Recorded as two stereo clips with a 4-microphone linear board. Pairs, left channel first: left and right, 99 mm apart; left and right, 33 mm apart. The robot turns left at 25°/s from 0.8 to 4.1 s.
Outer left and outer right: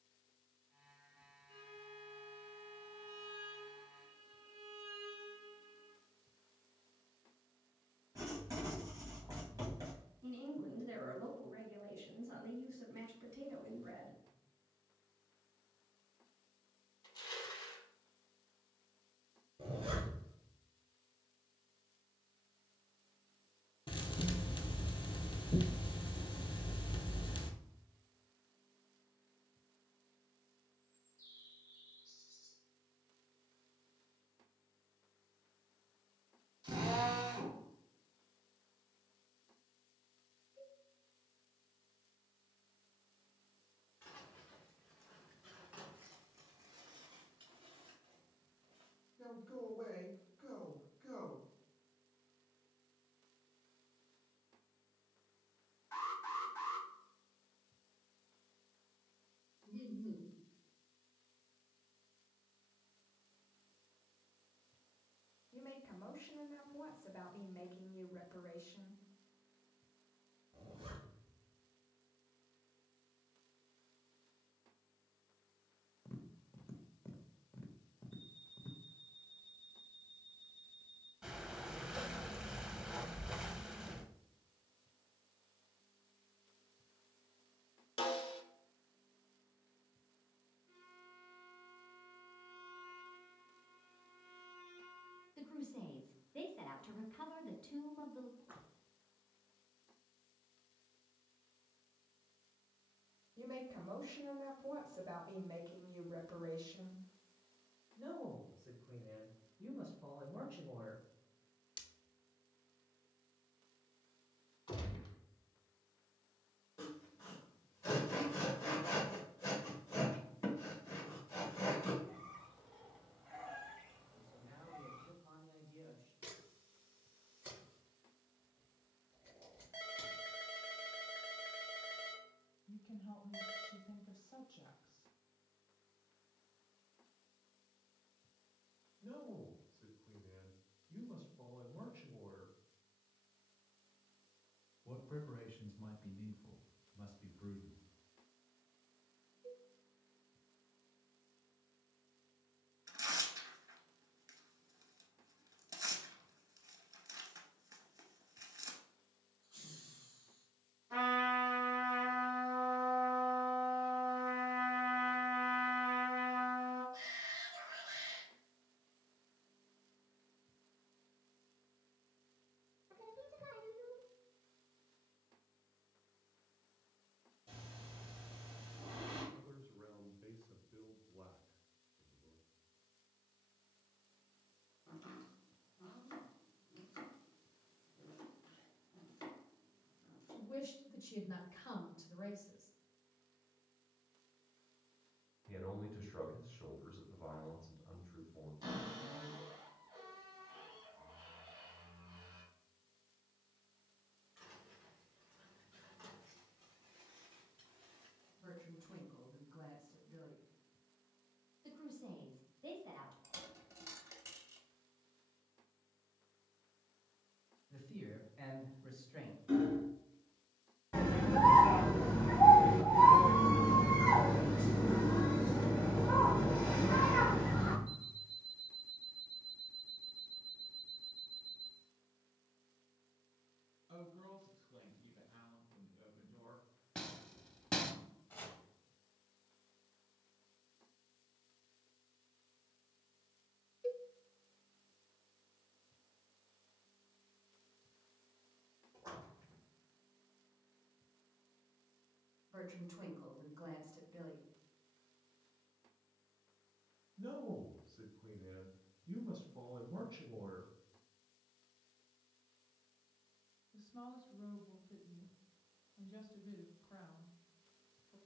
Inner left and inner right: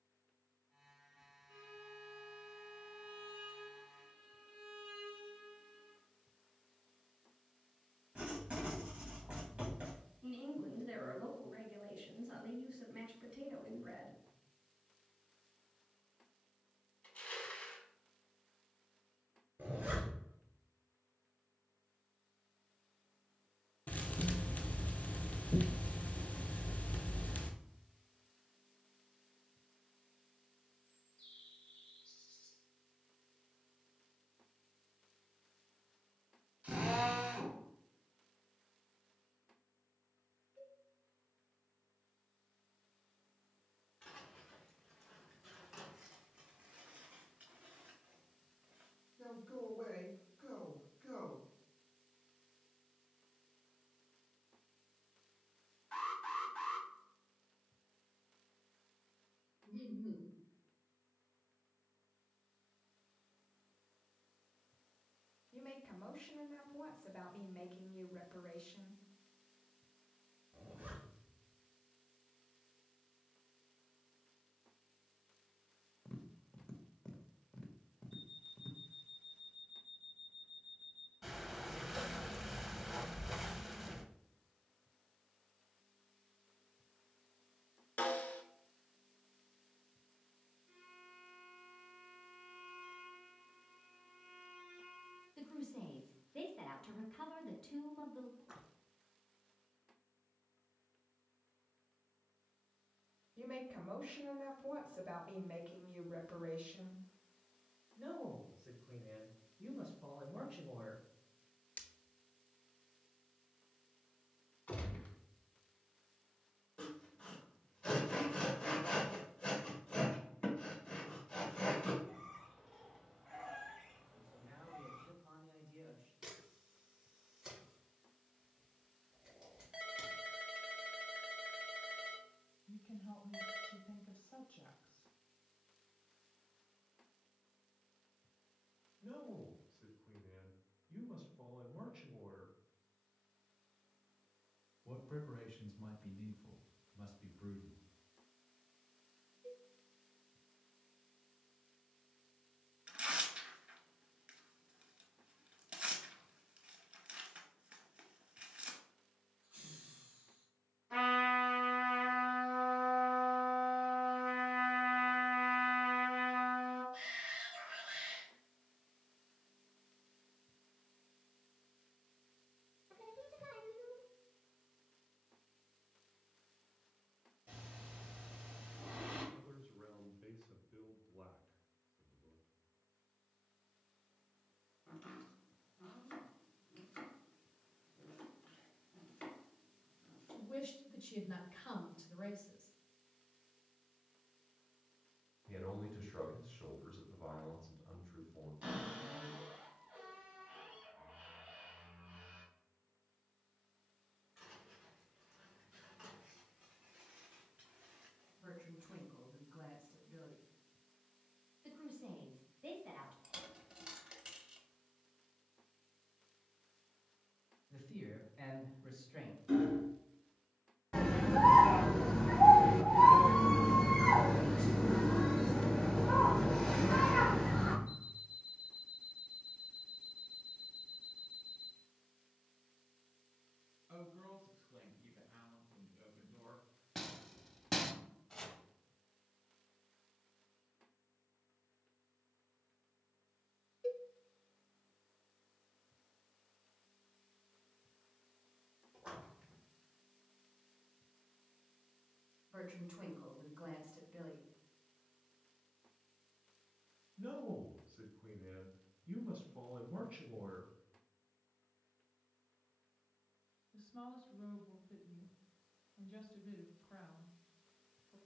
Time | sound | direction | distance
1.5 | a violin | 85° right | 2 m
8.2 | writing | 40° right (ahead or behind) | 2.5 m
10.2 | a woman speaking | 30° right (ahead or behind) | 2.5 m
17.0 | crushing | 45° left (ahead or behind) | 0.8 m
19.6 | a zipper | 70° right (ahead or behind) | 1.8 m
23.9 | a thud | 55° left (ahead or behind) | 0.8 m
30.7 | a bird | 30° left (ahead or behind) | 1.6 m
36.6 | a drill | 55° right (ahead or behind) | 1.3 m
40.6 | a cowbell | 50° right (ahead or behind) | 2.5 m
44.0 | footsteps | 20° left (ahead or behind) | 1.5 m
49.2 | a man speaking | 5° left (ahead or behind) | 1.9 m
55.9 | an alarm | 25° left (ahead or behind) | 1.7 m
59.6 | laughter | 20° right (ahead or behind) | 2.5 m
65.5 | a woman speaking | 30° left (ahead or behind) | 0.9 m
70.5 | a zipper | 70° right (ahead or behind) | 1.1 m
76.0 | tapping | 25° left (ahead or behind) | 0.6 m
78.1 | an alarm clock | 5° right (ahead or behind) | 2.0 m
81.2 | breathing | 5° right (ahead or behind) | 0.5 m
88.0 | a snare drum | 75° left (ahead or behind) | 0.7 m
90.7 | a violin | 40° right (ahead or behind) | 1.9 m
95.4 | a woman speaking | 10° left (ahead or behind) | 0.9 m
98.4 | a splash | 20° right (ahead or behind) | 0.9 m
103.4 | a woman speaking | 45° right (ahead or behind) | 1.3 m
108.0 | a man speaking | 25° right (ahead or behind) | 2.5 m
111.8 | breaking glass | 65° left (ahead or behind) | 0.6 m
114.7 | a gunshot | 55° left (ahead or behind) | 1.0 m
116.8 | sawing | 30° left (ahead or behind) | 1.5 m
122.0 | a squeak | 5° right (ahead or behind) | 1.5 m
124.1 | a man speaking | 35° right (ahead or behind) | 1.8 m
126.2 | a camera shutter | 20° right (ahead or behind) | 2.0 m
129.7 | a ringtone | 30° right (ahead or behind) | 0.9 m
132.7 | a woman speaking | 50° left (ahead or behind) | 1.3 m
139.0 | a man speaking | 25° right (ahead or behind) | 1.6 m
144.8 | a man speaking | 20° left (ahead or behind) | 1.3 m
149.4 | a cowbell | 85° right | 0.6 m
152.9 | tearing paper | 40° right (ahead or behind) | 0.8 m
159.4 | laughter | 45° right (ahead or behind) | 2 m
160.9 | a trumpet | 30° right (ahead or behind) | 2.5 m
166.9 | a shout | 40° right (ahead or behind) | 1.0 m
172.9 | singing | 30° right (ahead or behind) | 0.6 m
177.5 | breathing | 65° right (ahead or behind) | 2.5 m
179.3 | a man speaking | 25° right (ahead or behind) | 0.9 m
184.9 | chopping | 45° left (ahead or behind) | 1.9 m
190.3 | a woman speaking | 35° left (ahead or behind) | 1.2 m
195.5 | a man speaking | 10° left (ahead or behind) | 1.6 m
198.6 | a cupboard door | 40° right (ahead or behind) | 2 m
204.4 | footsteps | centre (ahead or behind) | 1.8 m
208.4 | a woman speaking | 50° right (ahead or behind) | 2 m
211.6 | a woman speaking | 50° right (ahead or behind) | 1.5 m
213.2 | a dropped coin | 30° right (ahead or behind) | 0.8 m
217.7 | a man speaking | 5° left (ahead or behind) | 1.6 m
219.5 | hammering | 15° right (ahead or behind) | 2.5 m
220.9 | a scream | 20° left (ahead or behind) | 0.9 m
227.9 | an alarm clock | 65° right (ahead or behind) | 1.1 m
233.9 | a woman speaking | 70° right (ahead or behind) | 2 m
236.9 | a rattle | 10° left (ahead or behind) | 0.6 m
238.3 | chopping | 20° left (ahead or behind) | 0.6 m
243.8 | a cowbell | centre (ahead or behind) | 0.5 m
248.9 | a splash | 35° right (ahead or behind) | 1.8 m
252.5 | a woman speaking | 40° right (ahead or behind) | 1.7 m
257.2 | a man speaking | 55° right (ahead or behind) | 1.6 m
263.7 | a woman speaking | 40° left (ahead or behind) | 1.0 m